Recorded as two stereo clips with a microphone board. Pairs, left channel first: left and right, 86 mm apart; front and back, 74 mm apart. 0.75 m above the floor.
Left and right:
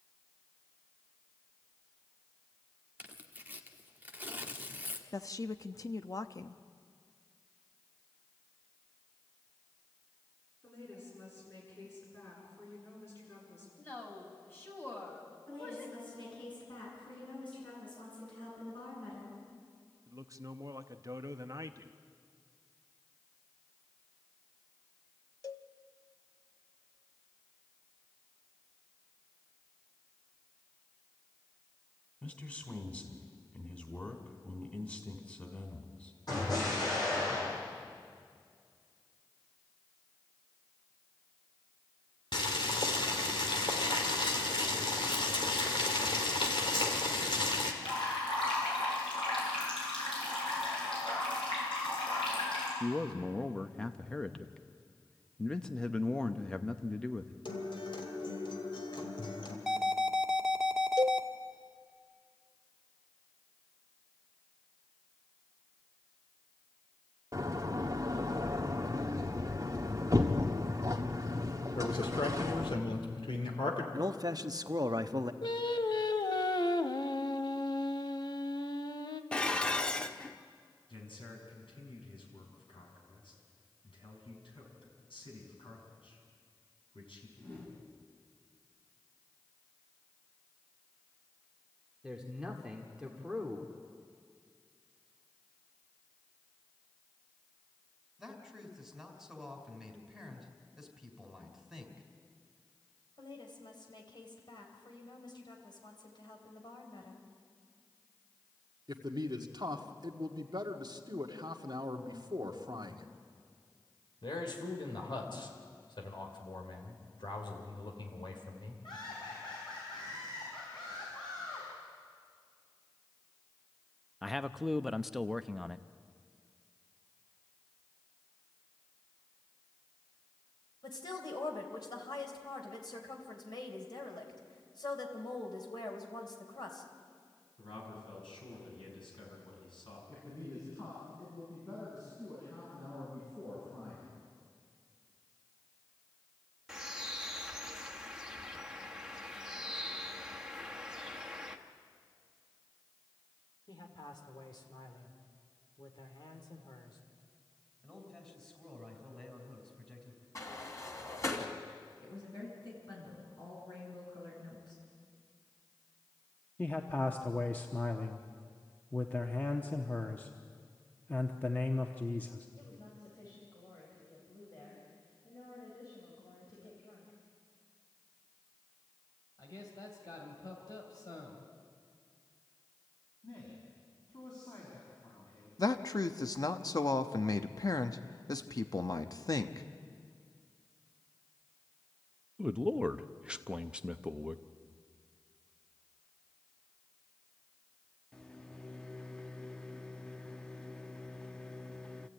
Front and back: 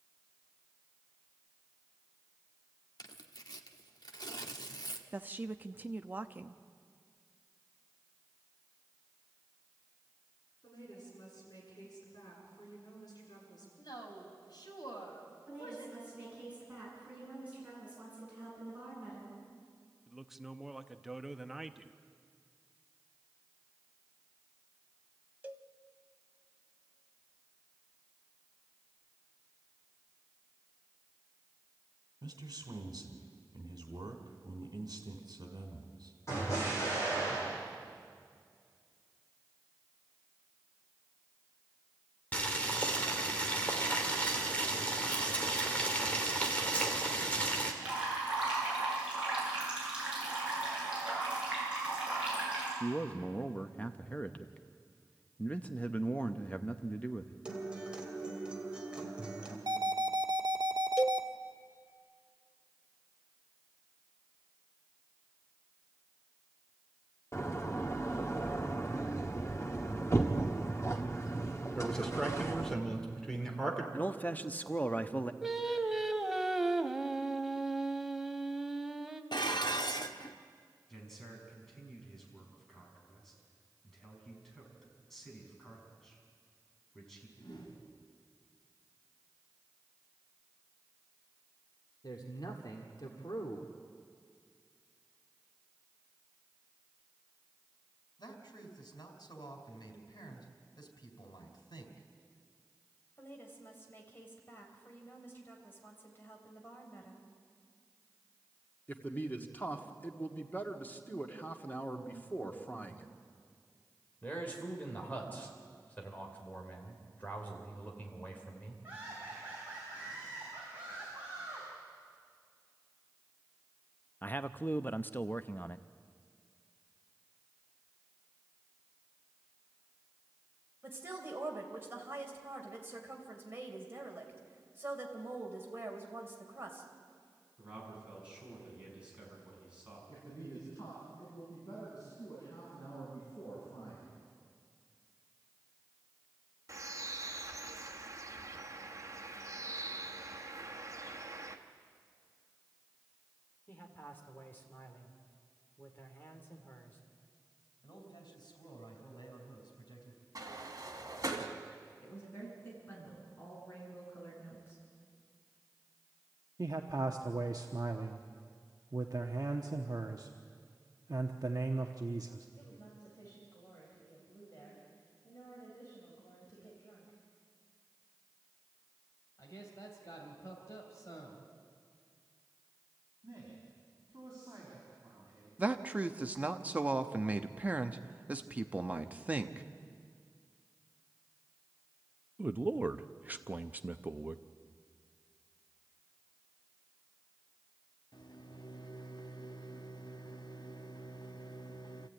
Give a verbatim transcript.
Bathsheba continued walking. Philetus must make haste back, for you know Mister Douglas... No, sure. Philetus must make haste back, for you know Mister Douglas wants him to help in the bar meadow. It looks no more like a dodo than I do. Mister Swainson, in his work on the instincts of animals. He was, moreover, half a heretic, and Vincent had been warned to have nothing to do with it. There was a striking resemblance between the architect... An old-fashioned squirrel rifle... That Genseric continued his work with conquest until he took the city of Carthage, which he... There's nothing to prove. That truth is not so often made apparent as people might think. Philetus must make haste back, for you know Mister Douglas wants him to help in the barn meadow. If the meat is tough, it will be better to stew it half an hour before frying it. There is food in the huts, said an ox-boar man, drowsily looking away from me. I have a clue, but I'm still working on it. But still the orbit which the highest part of its circumference made is derelict, so that the mold is where was once the crust. The robber felt sure that he had discovered what he sought. If the meat is tough, it will be better to stew it half an hour before frying. She had passed away smiling, with her hands in hers. An old-fashioned squirrel rifle lay on hooks projected. It was a very thick bundle, all rainbow-colored notes. She had passed away smiling, with their hands in hers, and the name of Jesus. It was not sufficient glory to get blue there, nor an additional glory to get drunk. I guess that's got him puffed up some. Nay, throw aside that clown. That truth is not so often made apparent as people might think. Good Lord, exclaimed Smith Oldwick.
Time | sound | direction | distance
3.0 | tearing paper | 25° right | 1.2 m
5.1 | a woman speaking | 125° left | 0.7 m
10.6 | a woman speaking | 35° left | 9 m
13.8 | a woman speaking | 25° left | 5 m
15.5 | a woman speaking | 110° left | 9.5 m
20.1 | a man speaking | 95° right | 0.8 m
25.4 | a cowbell | 120° left | 0.8 m
32.2 | a man speaking | 165° left | 2.5 m
36.3 | an explosion | 50° left | 9.5 m
42.3 | boiling | 70° left | 2.5 m
47.8 | dripping | 105° left | 9 m
52.8 | a man speaking | 25° left | 0.9 m
57.5 | a guitar | 105° left | 2.5 m
59.7 | an alarm | straight behind | 1.6 m
61.0 | a cowbell | 90° right | 0.6 m
67.3 | a door slam | 45° right | 1.5 m
71.8 | a man speaking | 85° left | 2.5 m
73.9 | a man speaking | 65° right | 0.9 m
75.4 | singing | 95° left | 1.0 m
79.3 | dishes clattering | 10° left | 0.9 m
80.9 | a man speaking | 85° left | 5.5 m
87.4 | a whoosh | 20° left | 4 m
92.0 | a man speaking | 10° right | 1.8 m
98.2 | a man speaking | 5° right | 3.5 m
103.2 | a woman speaking | 60° left | 4 m
108.9 | a man speaking | 60° right | 1.7 m
114.2 | a man speaking | 70° left | 3.5 m
118.8 | laughter | 120° left | 5 m
124.2 | a man speaking | 10° right | 0.5 m
130.8 | a woman speaking | 125° left | 3.5 m
137.6 | a man speaking | 105° left | 7 m
140.1 | a man speaking | 40° left | 7 m
146.7 | a bird | 175° right | 1.5 m
153.7 | a man speaking | 65° left | 2.5 m
157.8 | a man speaking | 10° left | 4.5 m
160.3 | a sliding door | 140° left | 2.5 m
162.0 | a woman speaking | 55° left | 7 m
166.6 | a man speaking | 155° left | 1.0 m
172.6 | a woman speaking | 50° left | 4.5 m
179.4 | a man speaking | 50° left | 3.5 m
183.2 | a man speaking | 130° left | 5 m
185.6 | a man speaking | 120° left | 0.8 m
192.4 | a man speaking | 150° right | 0.7 m
198.1 | a microwave | 10° left | 0.7 m